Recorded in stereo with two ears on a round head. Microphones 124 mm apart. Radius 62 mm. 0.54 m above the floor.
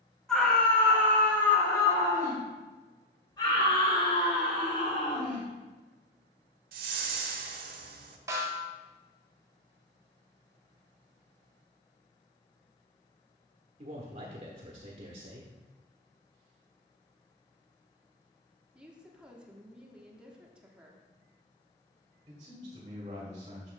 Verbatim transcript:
You won't like it at first, I dare say. You suppose him really indifferent to her? It seems to me Riley signs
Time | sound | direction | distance
0.3 | a scream | 5° left (ahead or behind) | 2 m
6.7 | a whoosh | 75° right (ahead or behind) | 0.9 m
8.3 | a snare drum | 25° right (ahead or behind) | 1.3 m
13.8 | a man speaking | 45° right (ahead or behind) | 1.1 m
18.8 | a woman speaking | 10° right (ahead or behind) | 1.0 m
22.3 | a man speaking | 40° right (ahead or behind) | 1.7 m